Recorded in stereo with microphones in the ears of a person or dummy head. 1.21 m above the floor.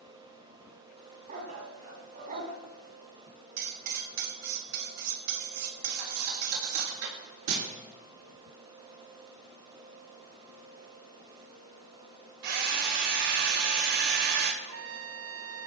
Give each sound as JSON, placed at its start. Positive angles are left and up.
{"t": 1.3, "sound": "a dog barking", "side_deg": -50, "distance_m": 4.0}
{"t": 3.6, "sound": "cutlery clinking", "side_deg": -55, "distance_m": 1.1}
{"t": 5.9, "sound": "a thud", "side_deg": -75, "distance_m": 4.0}
{"t": 12.4, "sound": "a drill", "side_deg": -55, "distance_m": 1.8}
{"t": 14.6, "sound": "a trumpet", "side_deg": -70, "distance_m": 0.8}